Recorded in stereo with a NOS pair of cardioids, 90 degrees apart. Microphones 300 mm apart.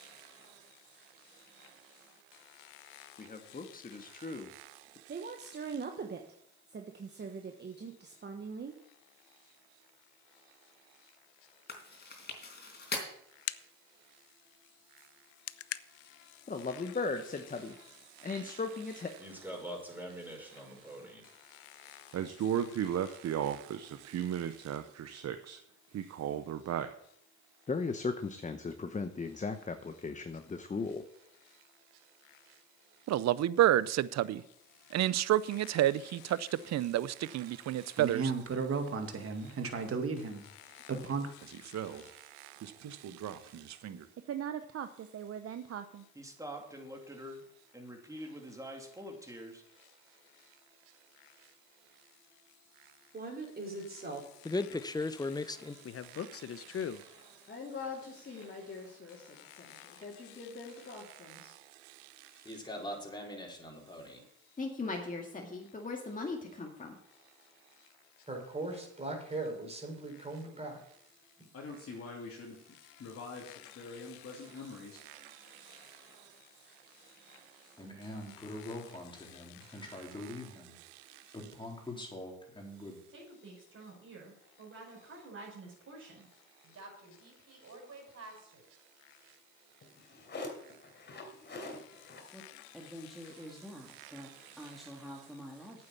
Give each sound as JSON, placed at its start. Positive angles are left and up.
{"t": 3.2, "sound": "a man speaking", "azimuth_deg": 30, "distance_m": 1.6}
{"t": 5.1, "sound": "a woman speaking", "azimuth_deg": -35, "distance_m": 1.2}
{"t": 11.7, "sound": "chewing", "azimuth_deg": 35, "distance_m": 3.5}
{"t": 13.5, "sound": "a crack", "azimuth_deg": 55, "distance_m": 0.5}
{"t": 16.5, "sound": "a man speaking", "azimuth_deg": 25, "distance_m": 1.2}
{"t": 19.2, "sound": "a man speaking", "azimuth_deg": -5, "distance_m": 5.0}
{"t": 22.1, "sound": "a man speaking", "azimuth_deg": -60, "distance_m": 0.8}
{"t": 27.7, "sound": "a man speaking", "azimuth_deg": 25, "distance_m": 0.9}
{"t": 33.1, "sound": "a man speaking", "azimuth_deg": -60, "distance_m": 0.6}
{"t": 38.0, "sound": "a man speaking", "azimuth_deg": -50, "distance_m": 2.0}
{"t": 41.4, "sound": "a man speaking", "azimuth_deg": -65, "distance_m": 1.1}
{"t": 44.2, "sound": "a woman speaking", "azimuth_deg": -50, "distance_m": 0.8}
{"t": 46.1, "sound": "a man speaking", "azimuth_deg": -10, "distance_m": 3.0}
{"t": 53.1, "sound": "a woman speaking", "azimuth_deg": -30, "distance_m": 4.5}
{"t": 54.5, "sound": "a man speaking", "azimuth_deg": 15, "distance_m": 0.9}
{"t": 55.9, "sound": "a man speaking", "azimuth_deg": 50, "distance_m": 0.9}
{"t": 57.5, "sound": "a woman speaking", "azimuth_deg": 35, "distance_m": 3.0}
{"t": 62.5, "sound": "a man speaking", "azimuth_deg": 15, "distance_m": 4.0}
{"t": 64.6, "sound": "a woman speaking", "azimuth_deg": 25, "distance_m": 2.0}
{"t": 68.3, "sound": "a man speaking", "azimuth_deg": -20, "distance_m": 4.5}
{"t": 71.5, "sound": "a man speaking", "azimuth_deg": 50, "distance_m": 2.5}
{"t": 77.8, "sound": "a man speaking", "azimuth_deg": 15, "distance_m": 4.0}
{"t": 83.1, "sound": "a woman speaking", "azimuth_deg": -50, "distance_m": 5.0}
{"t": 86.6, "sound": "a woman speaking", "azimuth_deg": -55, "distance_m": 6.5}
{"t": 89.8, "sound": "a drawer", "azimuth_deg": 35, "distance_m": 2.5}
{"t": 92.3, "sound": "a woman speaking", "azimuth_deg": 0, "distance_m": 1.8}